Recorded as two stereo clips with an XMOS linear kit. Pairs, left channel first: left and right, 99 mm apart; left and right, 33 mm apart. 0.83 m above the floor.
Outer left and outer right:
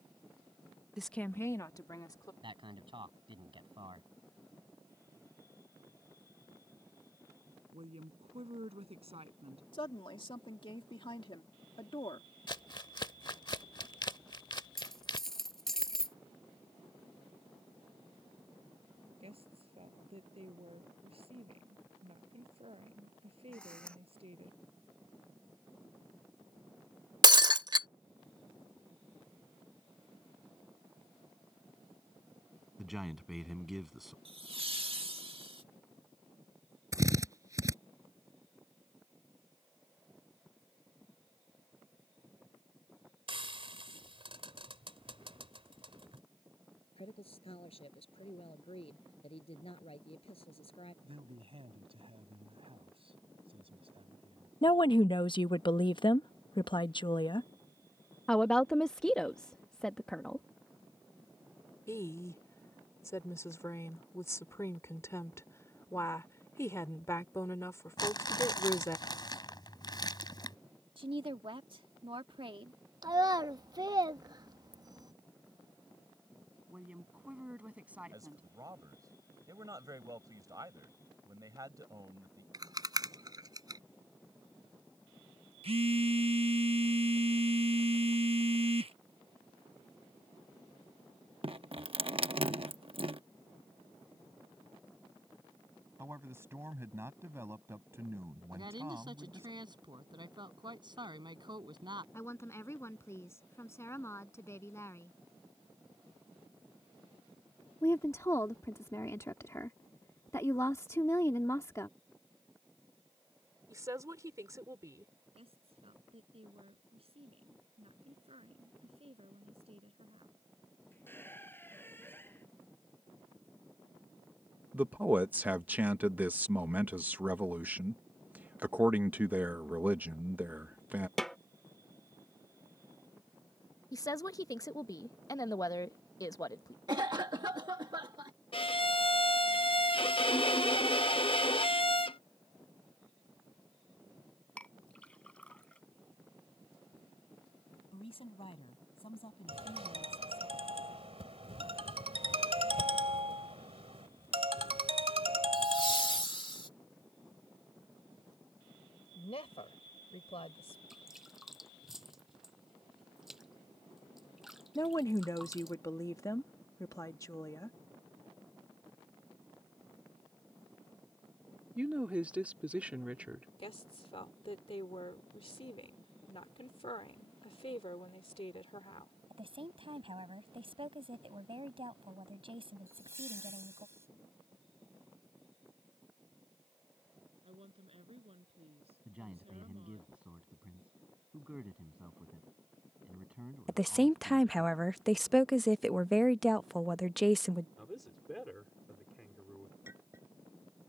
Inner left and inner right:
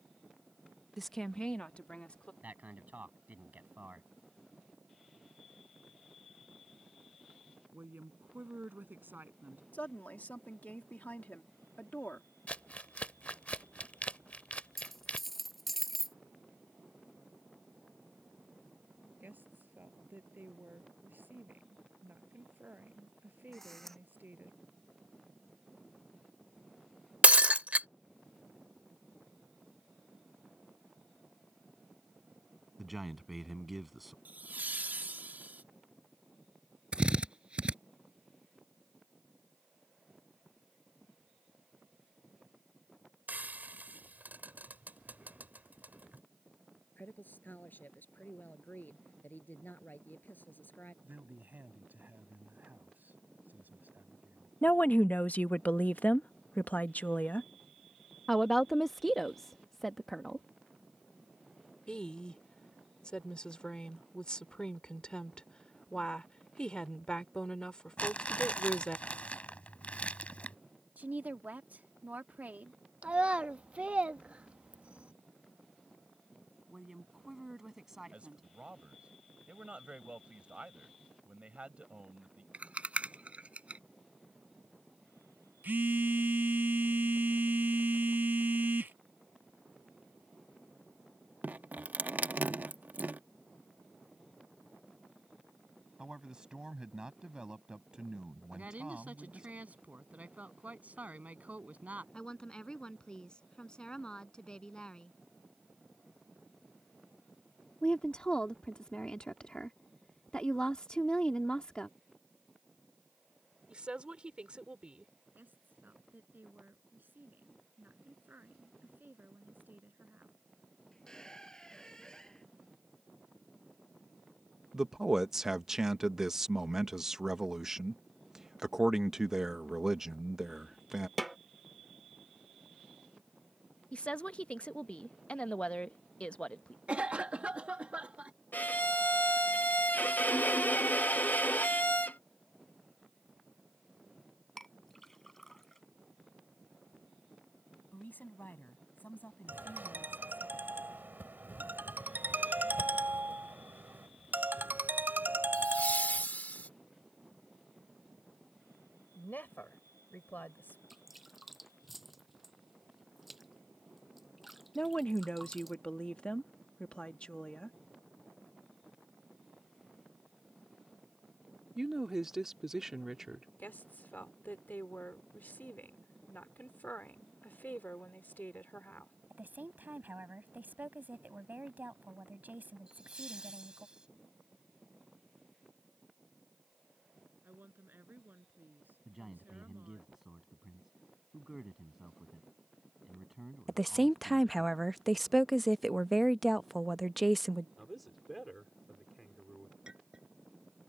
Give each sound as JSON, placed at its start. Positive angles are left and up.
{"t": 1.0, "sound": "a woman speaking", "side_deg": -5}
{"t": 2.4, "sound": "a man speaking", "side_deg": -55}
{"t": 7.7, "sound": "a woman speaking", "side_deg": -80}
{"t": 9.7, "sound": "a woman speaking", "side_deg": 60}
{"t": 12.5, "sound": "crumpling", "side_deg": 50}
{"t": 14.8, "sound": "a dropped coin", "side_deg": 5}
{"t": 19.2, "sound": "a woman speaking", "side_deg": -80}
{"t": 23.5, "sound": "a camera shutter", "side_deg": 10}
{"t": 27.2, "sound": "breaking glass", "side_deg": -45}
{"t": 32.8, "sound": "a man speaking", "side_deg": 0}
{"t": 34.2, "sound": "laughter", "side_deg": -70}
{"t": 36.9, "sound": "a drill", "side_deg": -30}
{"t": 43.3, "sound": "frying", "side_deg": -65}
{"t": 47.0, "sound": "a woman speaking", "side_deg": 70}
{"t": 51.0, "sound": "a man speaking", "side_deg": -70}
{"t": 54.6, "sound": "a woman speaking", "side_deg": 55}
{"t": 58.3, "sound": "a woman speaking", "side_deg": 10}
{"t": 61.9, "sound": "a woman speaking", "side_deg": 30}
{"t": 68.0, "sound": "crumpling", "side_deg": 45}
{"t": 71.0, "sound": "a woman speaking", "side_deg": -60}
{"t": 73.0, "sound": "a child speaking", "side_deg": -40}
{"t": 76.7, "sound": "a woman speaking", "side_deg": -15}
{"t": 78.1, "sound": "a man speaking", "side_deg": -35}
{"t": 82.5, "sound": "a rattle", "side_deg": -40}
{"t": 85.6, "sound": "a phone buzzing", "side_deg": -75}
{"t": 91.4, "sound": "dripping", "side_deg": -65}
{"t": 96.0, "sound": "a man speaking", "side_deg": -25}
{"t": 98.5, "sound": "a woman speaking", "side_deg": -50}
{"t": 102.1, "sound": "a woman speaking", "side_deg": 30}
{"t": 107.8, "sound": "a woman speaking", "side_deg": 30}
{"t": 113.7, "sound": "a woman speaking", "side_deg": -35}
{"t": 115.3, "sound": "a woman speaking", "side_deg": -75}
{"t": 120.9, "sound": "a squeak", "side_deg": 20}
{"t": 124.7, "sound": "a man speaking", "side_deg": -15}
{"t": 131.2, "sound": "a snare drum", "side_deg": 5}
{"t": 133.9, "sound": "a woman speaking", "side_deg": 35}
{"t": 136.9, "sound": "a cough", "side_deg": -45}
{"t": 138.5, "sound": "a violin", "side_deg": 65}
{"t": 144.6, "sound": "a clink", "side_deg": 15}
{"t": 147.9, "sound": "a woman speaking", "side_deg": 70}
{"t": 149.5, "sound": "a ringtone", "side_deg": -85}
{"t": 155.5, "sound": "laughter", "side_deg": 60}
{"t": 159.2, "sound": "a woman speaking", "side_deg": 80}
{"t": 160.9, "sound": "dripping", "side_deg": -5}
{"t": 164.8, "sound": "a woman speaking", "side_deg": 35}
{"t": 171.8, "sound": "a woman speaking", "side_deg": -15}
{"t": 173.6, "sound": "a woman speaking", "side_deg": 70}
{"t": 179.3, "sound": "a woman speaking", "side_deg": -65}
{"t": 182.9, "sound": "laughter", "side_deg": -25}
{"t": 187.4, "sound": "a woman speaking", "side_deg": -80}
{"t": 189.1, "sound": "a man speaking", "side_deg": -10}
{"t": 193.7, "sound": "a woman speaking", "side_deg": 0}
{"t": 197.8, "sound": "a man speaking", "side_deg": 0}
{"t": 199.8, "sound": "a clink", "side_deg": -25}